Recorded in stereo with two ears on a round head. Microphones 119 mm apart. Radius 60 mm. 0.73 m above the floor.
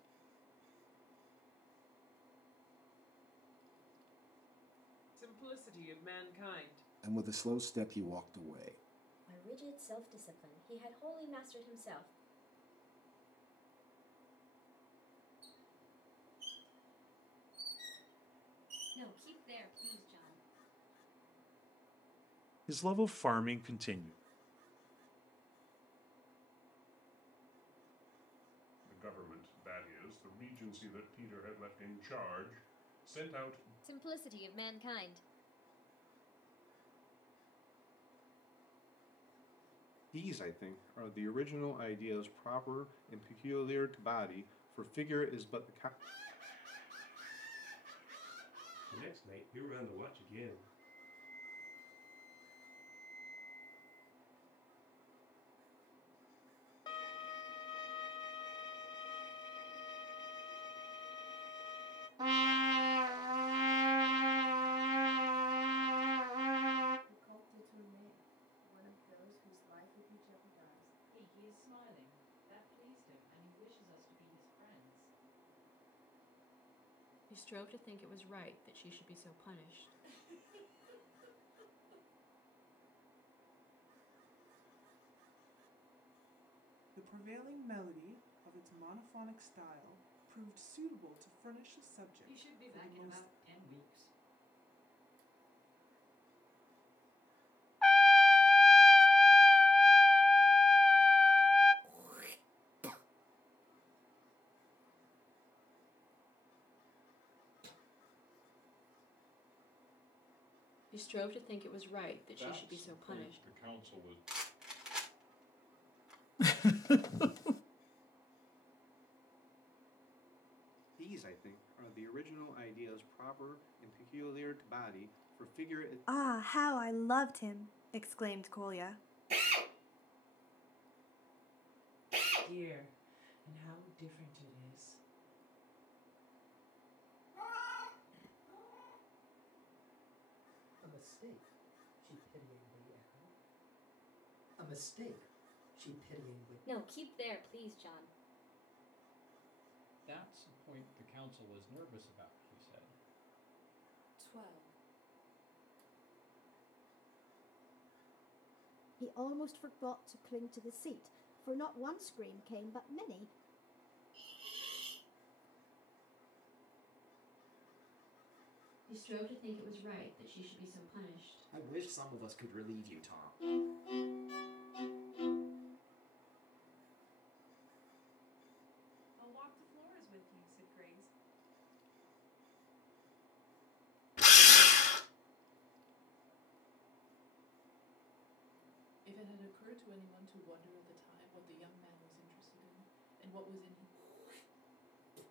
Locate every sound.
5.2 s a woman speaking: 5° left (ahead or behind), 2.5 m
7.0 s a man speaking: 25° right (ahead or behind), 0.8 m
9.3 s a woman speaking: 5° right (ahead or behind), 3.5 m
15.4 s a squeak: 45° right (ahead or behind), 4.5 m
18.9 s a woman speaking: 75° right (ahead or behind), 5 m
22.7 s a man speaking: centre (ahead or behind), 0.5 m
28.9 s a man speaking: centre (ahead or behind), 3 m
33.8 s a woman speaking: 30° left (ahead or behind), 0.7 m
40.1 s a man speaking: 45° left (ahead or behind), 1.2 m
46.0 s laughter: 55° right (ahead or behind), 6.5 m
48.9 s a man speaking: 65° right (ahead or behind), 5.5 m
50.8 s a flute: 65° right (ahead or behind), 6.5 m
56.9 s a violin: 35° left (ahead or behind), 1.1 m
62.2 s a trumpet: 30° right (ahead or behind), 1.8 m
67.1 s a woman speaking: 55° right (ahead or behind), 6 m
71.1 s a woman speaking: 50° right (ahead or behind), 6.5 m
77.3 s a woman speaking: 15° left (ahead or behind), 1.1 m
80.0 s a giggle: 60° right (ahead or behind), 4 m
87.0 s a woman speaking: 60° right (ahead or behind), 1.7 m
92.3 s a man speaking: 40° right (ahead or behind), 6.5 m
97.8 s a trumpet: 5° left (ahead or behind), 0.6 m
101.8 s throat clearing: 15° right (ahead or behind), 0.7 m
107.6 s a microwave: 70° right (ahead or behind), 7 m
110.9 s a woman speaking: 40° left (ahead or behind), 1.9 m
112.4 s a man speaking: 30° right (ahead or behind), 3 m
114.3 s a rattle: 5° right (ahead or behind), 2 m
116.4 s a giggle: 30° left (ahead or behind), 0.5 m
121.0 s a man speaking: 65° left (ahead or behind), 1.2 m
126.1 s a woman speaking: 20° left (ahead or behind), 0.6 m
129.3 s a drill: 50° right (ahead or behind), 3.5 m
132.4 s a woman speaking: 60° right (ahead or behind), 4 m
137.3 s a cat meowing: 15° left (ahead or behind), 2.5 m
140.8 s a man speaking: 55° right (ahead or behind), 3 m
144.6 s a man speaking: 45° right (ahead or behind), 5 m
146.7 s a woman speaking: 45° left (ahead or behind), 2 m
150.1 s a man speaking: 75° right (ahead or behind), 4 m
154.2 s a woman speaking: 35° right (ahead or behind), 3 m
159.0 s a woman speaking: 30° left (ahead or behind), 0.7 m
164.1 s a hiss: 45° right (ahead or behind), 1.4 m
168.9 s a woman speaking: 65° right (ahead or behind), 3.5 m
171.5 s a man speaking: 70° right (ahead or behind), 2 m
173.4 s a violin: 45° left (ahead or behind), 0.6 m
179.2 s a woman speaking: 65° right (ahead or behind), 4 m
184.2 s a drill: 55° left (ahead or behind), 1.4 m
189.1 s a woman speaking: 40° right (ahead or behind), 4.5 m
193.9 s throat clearing: 50° right (ahead or behind), 6.5 m